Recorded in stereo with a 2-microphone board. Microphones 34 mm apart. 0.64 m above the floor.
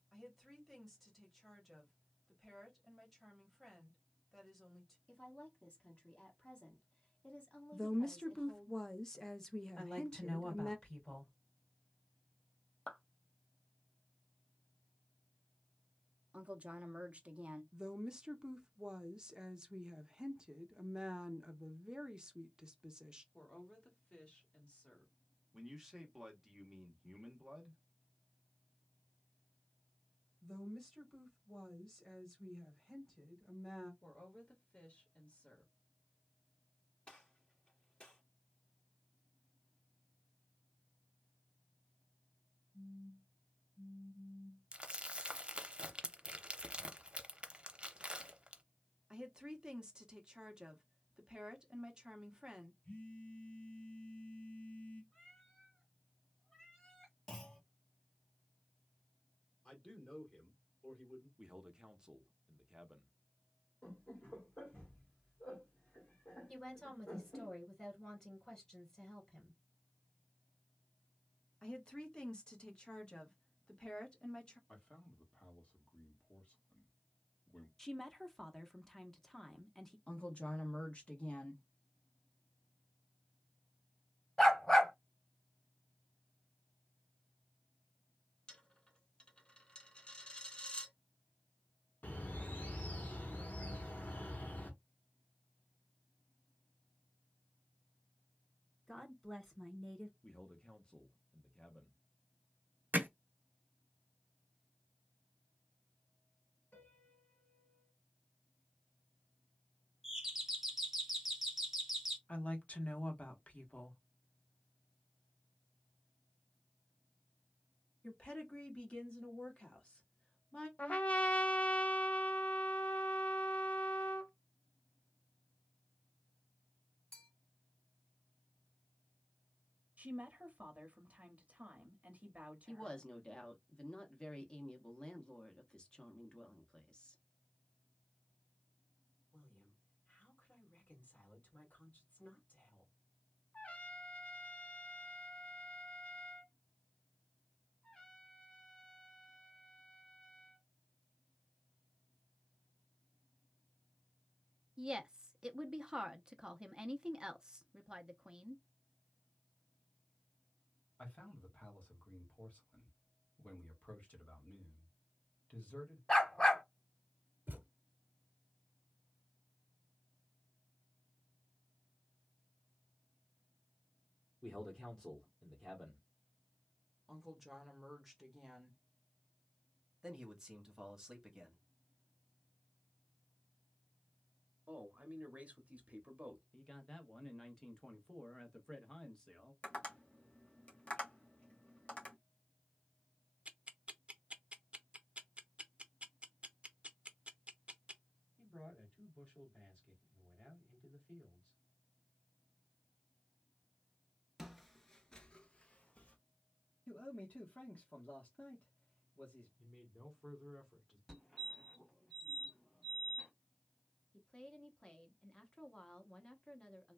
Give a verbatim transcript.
I had three things to take charge of: the parrot and my charming friend. That is only two. If I like this country at present, it is only Though Mister Booth was, as we have I like hinted, to know about people. Uncle John emerged again. Though Mister Booth was, as we have hinted, a man of a very sweet disposition. Pour over the fish and serve. When you say blood, do you mean human blood? Though Mister Booth was, as we have hinted, a man... Pour over the fish and serve. I had three things to take charge of: the parrot and my charming friend. I do know him, or he wouldn't. We held a council in the cabin. He went on with his story without wanting questions to help him. I had three things to take charge of: the parrot and my char- I found the Palace of Green Porcelain. When she met her father from time to time, and he... Uncle John emerged again. God bless my native... We held a council in the cabin. I like to know about people. Your pedigree begins in a workhouse. My... She met her father from time to time, and he bowed to he her. He was, no doubt, the not very amiable landlord of this charming dwelling place. William, how could I reconcile it to my conscience not to help? Yes, it would be hard to call him anything else, replied the Queen. I found the Palace of Green Porcelain, when we approached it about noon, deserted... We held a council in the cabin. Uncle John emerged again. Then he would seem to fall asleep again. Oh, I mean a race with these paper boats. He got that one in nineteen twenty-four at the Fred Hines sale. He brought a two-bushel basket and went out into the fields. You owe me two francs from last night. Was his... He made no further effort to... He played and he played, and after a while, one after another of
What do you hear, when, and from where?
0.1 s a woman speaking: 5° left (ahead or behind), 1.5 m
5.1 s a woman speaking: 35° left (ahead or behind), 1.4 m
7.7 s a woman speaking: 15° left (ahead or behind), 0.6 m
9.8 s a woman speaking: 35° left (ahead or behind), 2 m
12.9 s a clap: 35° left (ahead or behind), 0.7 m
16.3 s a woman speaking: 40° right (ahead or behind), 0.7 m
17.7 s a woman speaking: 20° right (ahead or behind), 0.7 m
23.3 s a woman speaking: 40° left (ahead or behind), 1.9 m
25.5 s a man speaking: 10° right (ahead or behind), 1.0 m
30.4 s a woman speaking: 15° left (ahead or behind), 1.6 m
34.0 s a woman speaking: 35° left (ahead or behind), 1.3 m
37.1 s a gunshot: 40° left (ahead or behind), 1.9 m
42.7 s a phone buzzing: 15° left (ahead or behind), 0.9 m
44.7 s crumpling: 30° right (ahead or behind), 0.6 m
49.1 s a woman speaking: 25° right (ahead or behind), 0.8 m
52.8 s a phone buzzing: 40° left (ahead or behind), 1.0 m
55.1 s a cat meowing: 20° left (ahead or behind), 2 m
57.3 s a clunk: 15° left (ahead or behind), 1.2 m
59.6 s a man speaking: 30° left (ahead or behind), 1.5 m
61.4 s a man speaking: 20° right (ahead or behind), 0.7 m
63.8 s laughter: 50° left (ahead or behind), 2.0 m
66.5 s a woman speaking: 15° left (ahead or behind), 2.5 m
71.6 s a woman speaking: 25° left (ahead or behind), 0.9 m
74.7 s a man speaking: 40° left (ahead or behind), 1.3 m
77.8 s a woman speaking: 10° left (ahead or behind), 0.8 m
80.1 s a woman speaking: 35° left (ahead or behind), 1.0 m
84.4 s a dog barking: 15° left (ahead or behind), 1.2 m
88.5 s a dropped coin: 35° left (ahead or behind), 0.9 m
92.0 s a bird: 65° left (ahead or behind), 1.0 m
98.9 s a woman speaking: 10° left (ahead or behind), 1.8 m
100.2 s a man speaking: 25° left (ahead or behind), 0.7 m
102.9 s hammering: 70° right (ahead or behind), 1.0 m
106.7 s a piano: 65° left (ahead or behind), 1.7 m
110.0 s a doorbell: 10° right (ahead or behind), 1.0 m
112.3 s a woman speaking: 45° left (ahead or behind), 1.0 m
118.0 s a woman speaking: 35° left (ahead or behind), 1.4 m
120.8 s a trumpet: 50° left (ahead or behind), 0.6 m
127.1 s a bell: 25° left (ahead or behind), 1.9 m
130.0 s a woman speaking: 45° right (ahead or behind), 0.9 m
132.7 s a woman speaking: 25° left (ahead or behind), 0.9 m
139.3 s a woman speaking: 55° left (ahead or behind), 2 m
143.5 s a trumpet: 45° left (ahead or behind), 0.7 m
147.8 s a trumpet: 25° left (ahead or behind), 2 m
154.8 s a woman speaking: 25° right (ahead or behind), 0.6 m
161.0 s a man speaking: 45° left (ahead or behind), 1.6 m
166.1 s a dog barking: 25° left (ahead or behind), 1.1 m
167.5 s a thud: 70° right (ahead or behind), 0.9 m
174.4 s a man speaking: 20° left (ahead or behind), 1.2 m
177.1 s a woman speaking: 5° right (ahead or behind), 1.1 m
180.0 s a man speaking: 15° right (ahead or behind), 1.2 m
184.7 s a man speaking: 45° right (ahead or behind), 1.0 m
186.5 s a man speaking: 20° left (ahead or behind), 0.7 m
189.6 s tapping: 45° left (ahead or behind), 1.5 m
193.4 s ticking: 35° right (ahead or behind), 0.5 m
198.4 s a man speaking: 40° left (ahead or behind), 2.5 m
204.4 s footsteps: 5° right (ahead or behind), 0.6 m; by 206.2 s 45° left (ahead or behind), 1.0 m
206.9 s a man speaking: 45° left (ahead or behind), 1.0 m
209.6 s a man speaking: 20° left (ahead or behind), 1.3 m
211.1 s a fire alarm: 15° left (ahead or behind), 2.5 m
214.1 s a woman speaking: 25° left (ahead or behind), 0.8 m